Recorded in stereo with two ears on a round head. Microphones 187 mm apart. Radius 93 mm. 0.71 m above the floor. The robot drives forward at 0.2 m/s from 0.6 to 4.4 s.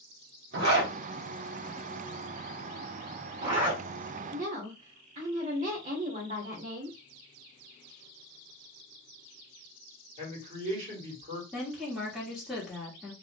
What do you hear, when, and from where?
0.5 s a zipper: 55° right (ahead or behind), 1.5 m; by 3.8 s 40° right (ahead or behind), 1.9 m
4.3 s a woman speaking: 35° right (ahead or behind), 1.3 m
10.2 s a man speaking: 40° right (ahead or behind), 2.5 m
11.5 s a woman speaking: 5° right (ahead or behind), 1.2 m